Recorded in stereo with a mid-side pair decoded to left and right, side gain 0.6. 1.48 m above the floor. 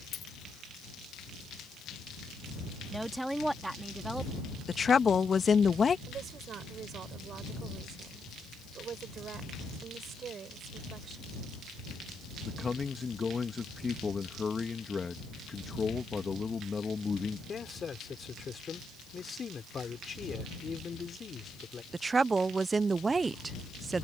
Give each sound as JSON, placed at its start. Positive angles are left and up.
{"t": 0.1, "sound": "a dropped coin", "azimuth_deg": 45}
{"t": 2.9, "sound": "a woman speaking", "azimuth_deg": -10}
{"t": 4.7, "sound": "a woman speaking", "azimuth_deg": 25}
{"t": 6.1, "sound": "a woman speaking", "azimuth_deg": -45}
{"t": 12.4, "sound": "a man speaking", "azimuth_deg": 20}
{"t": 17.5, "sound": "a man speaking", "azimuth_deg": 25}
{"t": 21.9, "sound": "a woman speaking", "azimuth_deg": -25}